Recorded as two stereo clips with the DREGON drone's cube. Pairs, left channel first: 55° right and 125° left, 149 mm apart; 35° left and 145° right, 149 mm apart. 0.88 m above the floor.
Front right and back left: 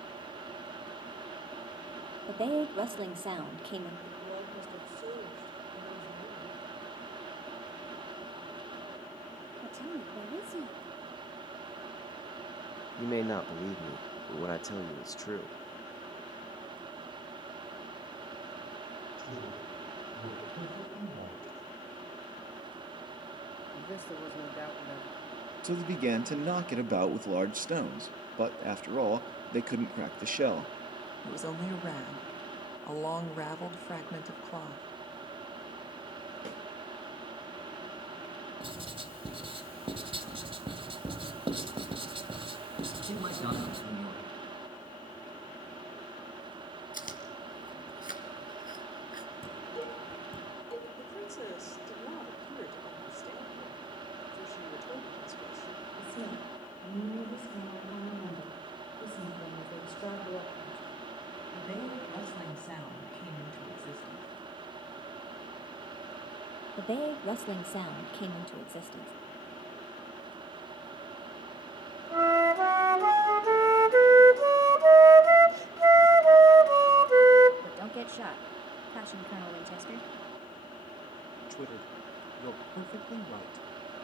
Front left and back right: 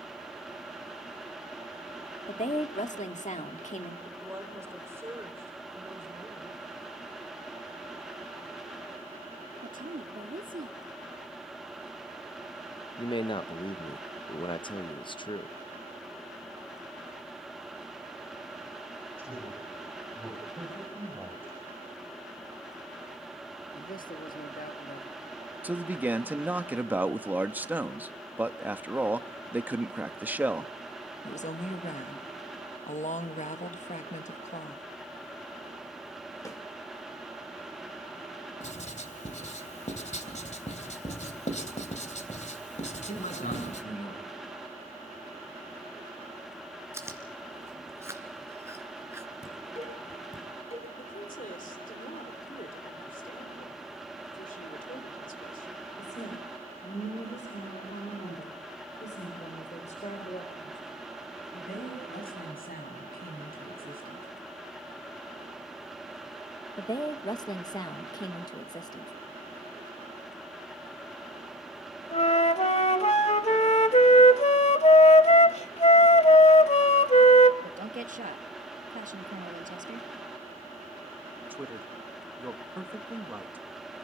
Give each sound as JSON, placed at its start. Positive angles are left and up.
{"t": 2.3, "sound": "a woman speaking", "azimuth_deg": 70, "distance_m": 1.6}
{"t": 4.0, "sound": "a woman speaking", "azimuth_deg": 140, "distance_m": 3.5}
{"t": 9.6, "sound": "a woman speaking", "azimuth_deg": -165, "distance_m": 1.7}
{"t": 13.0, "sound": "a man speaking", "azimuth_deg": 0, "distance_m": 0.6}
{"t": 19.2, "sound": "a man speaking", "azimuth_deg": 130, "distance_m": 6.0}
{"t": 23.7, "sound": "a man speaking", "azimuth_deg": 20, "distance_m": 1.4}
{"t": 25.6, "sound": "a man speaking", "azimuth_deg": 135, "distance_m": 1.1}
{"t": 31.2, "sound": "a woman speaking", "azimuth_deg": 10, "distance_m": 1.1}
{"t": 36.5, "sound": "a snare drum", "azimuth_deg": 100, "distance_m": 2.5}
{"t": 38.6, "sound": "writing", "azimuth_deg": 70, "distance_m": 2.5}
{"t": 43.1, "sound": "a man speaking", "azimuth_deg": 70, "distance_m": 8.0}
{"t": 46.9, "sound": "chewing", "azimuth_deg": -75, "distance_m": 3.0}
{"t": 49.4, "sound": "dishes clattering", "azimuth_deg": -5, "distance_m": 5.0}
{"t": 51.0, "sound": "a woman speaking", "azimuth_deg": 15, "distance_m": 3.0}
{"t": 56.0, "sound": "a woman speaking", "azimuth_deg": 0, "distance_m": 4.5}
{"t": 61.5, "sound": "a woman speaking", "azimuth_deg": 25, "distance_m": 6.0}
{"t": 66.8, "sound": "a woman speaking", "azimuth_deg": -20, "distance_m": 1.2}
{"t": 72.1, "sound": "a flute", "azimuth_deg": 60, "distance_m": 1.0}
{"t": 77.6, "sound": "a woman speaking", "azimuth_deg": -165, "distance_m": 1.3}
{"t": 81.5, "sound": "a man speaking", "azimuth_deg": -70, "distance_m": 1.1}